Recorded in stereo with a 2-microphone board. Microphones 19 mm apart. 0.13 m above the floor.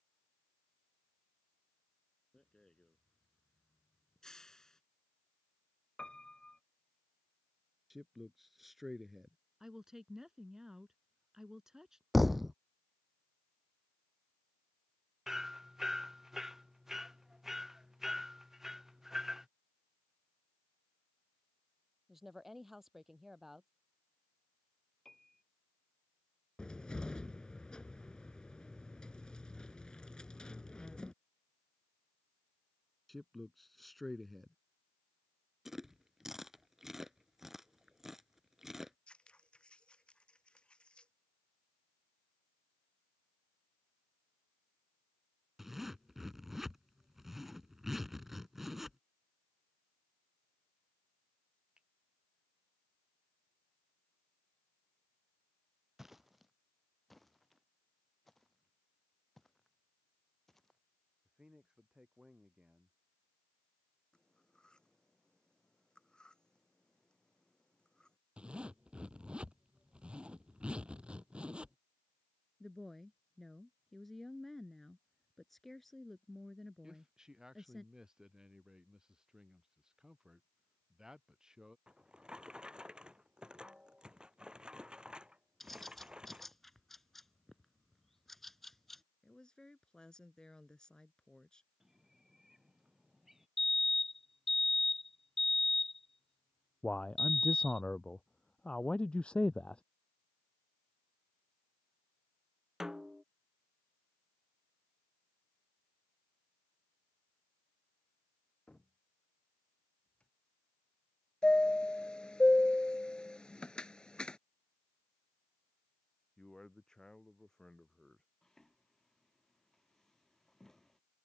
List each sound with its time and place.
2.3 s a rattle: 35° left (ahead or behind)
6.0 s a piano: 60° left (ahead or behind)
7.9 s a man speaking: 5° right (ahead or behind)
9.6 s a woman speaking: 25° right (ahead or behind)
12.1 s a thud: 10° right (ahead or behind)
15.3 s hammering: 20° right (ahead or behind)
22.1 s a woman speaking: 15° right (ahead or behind)
25.1 s a piano: 30° left (ahead or behind)
26.6 s a cupboard door: 50° left (ahead or behind)
33.1 s a man speaking: 5° left (ahead or behind)
35.6 s chewing: 20° right (ahead or behind)
39.1 s scissors: 65° left (ahead or behind)
45.6 s a zipper: 15° right (ahead or behind)
51.8 s a finger snap: 75° right (ahead or behind)
56.0 s footsteps: 20° right (ahead or behind); by 60.8 s 15° left (ahead or behind)
61.2 s a man speaking: 45° right (ahead or behind)
64.1 s cutlery clinking: 45° left (ahead or behind)
68.4 s a zipper: 70° right (ahead or behind)
72.6 s a woman speaking: 10° left (ahead or behind)
76.8 s a man speaking: 35° right (ahead or behind)
81.9 s a drawer: 55° right (ahead or behind)
85.6 s a bird: 10° left (ahead or behind)
89.2 s a woman speaking: 45° left (ahead or behind)
91.8 s a bird: 20° right (ahead or behind)
93.6 s a fire alarm: 20° left (ahead or behind)
96.8 s a man speaking: 65° left (ahead or behind)
102.8 s a snare drum: 25° right (ahead or behind)
108.7 s a cupboard door: 75° left (ahead or behind)
111.4 s a chime: 60° left (ahead or behind)
116.4 s a man speaking: 35° left (ahead or behind)
118.4 s footsteps: 25° left (ahead or behind); by 121.0 s 20° left (ahead or behind)